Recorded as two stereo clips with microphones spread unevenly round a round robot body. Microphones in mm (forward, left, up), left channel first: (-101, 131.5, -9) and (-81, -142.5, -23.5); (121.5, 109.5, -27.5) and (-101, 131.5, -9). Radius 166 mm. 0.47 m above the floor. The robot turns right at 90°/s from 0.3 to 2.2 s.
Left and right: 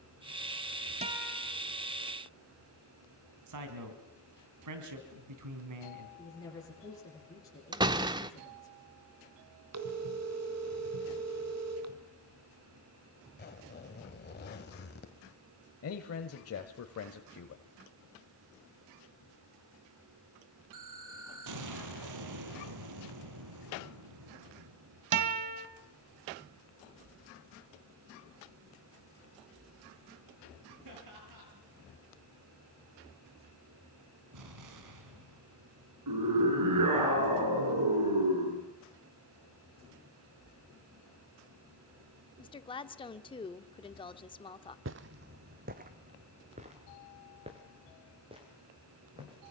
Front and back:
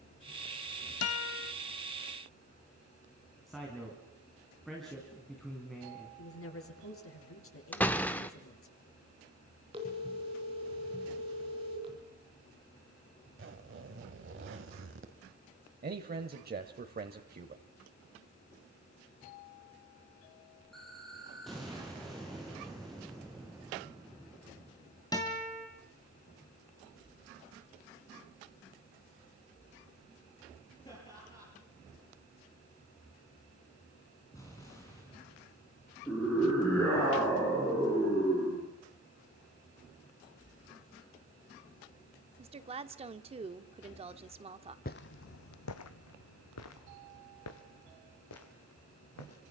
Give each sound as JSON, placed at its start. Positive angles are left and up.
{"t": 1.0, "sound": "a guitar", "azimuth_deg": -15, "distance_m": 1.4}
{"t": 3.5, "sound": "a man speaking", "azimuth_deg": -95, "distance_m": 3.5}
{"t": 6.2, "sound": "a woman speaking", "azimuth_deg": 15, "distance_m": 7.0}
{"t": 7.7, "sound": "a door slam", "azimuth_deg": -60, "distance_m": 0.8}
{"t": 9.7, "sound": "a phone ringing", "azimuth_deg": -110, "distance_m": 3.5}
{"t": 13.4, "sound": "a zipper", "azimuth_deg": 145, "distance_m": 3.0}
{"t": 15.8, "sound": "a man speaking", "azimuth_deg": 125, "distance_m": 1.9}
{"t": 20.7, "sound": "an explosion", "azimuth_deg": -95, "distance_m": 3.0}
{"t": 25.1, "sound": "a guitar", "azimuth_deg": -85, "distance_m": 2.5}
{"t": 30.9, "sound": "laughter", "azimuth_deg": -85, "distance_m": 9.5}
{"t": 34.3, "sound": "an explosion", "azimuth_deg": -85, "distance_m": 3.5}
{"t": 36.1, "sound": "a scream", "azimuth_deg": -90, "distance_m": 6.0}
{"t": 42.4, "sound": "a woman speaking", "azimuth_deg": 145, "distance_m": 1.4}
{"t": 44.9, "sound": "footsteps", "azimuth_deg": -50, "distance_m": 0.6}